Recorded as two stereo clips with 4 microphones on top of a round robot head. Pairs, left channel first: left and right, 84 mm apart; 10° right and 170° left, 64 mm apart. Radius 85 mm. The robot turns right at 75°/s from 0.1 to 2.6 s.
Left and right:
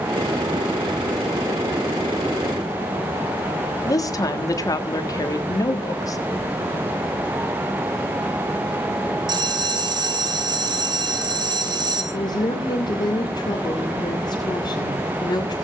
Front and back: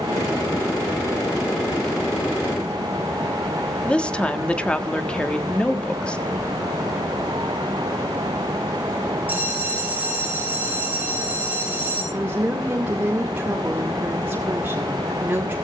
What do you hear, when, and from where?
3.8 s a woman speaking: 60° left, 1.6 m
9.3 s a bell: 120° right, 3 m
12.1 s a woman speaking: 110° left, 2 m